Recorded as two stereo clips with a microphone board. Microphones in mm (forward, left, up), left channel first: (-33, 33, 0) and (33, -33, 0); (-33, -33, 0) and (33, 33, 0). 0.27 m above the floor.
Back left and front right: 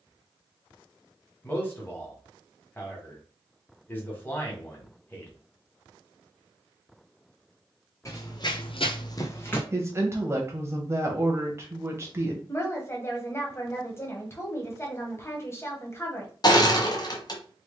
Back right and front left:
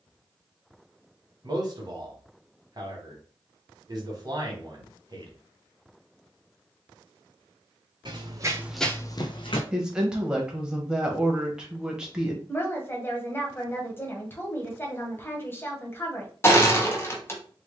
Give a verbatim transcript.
Most of all, however, is the flying one hated. His intellect was of that order to which the... Marilla said there was enough for another dinner and told me to set it on the pantry shelf and cover it.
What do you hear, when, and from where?
1.4 s a man speaking: 70° left, 1.6 m
8.1 s running footsteps: 80° left, 1.2 m; by 9.6 s 155° right, 1.2 m
9.7 s a woman speaking: 30° right, 1.0 m
12.5 s a woman speaking: 175° left, 1.1 m
16.4 s crushing: 165° left, 1.0 m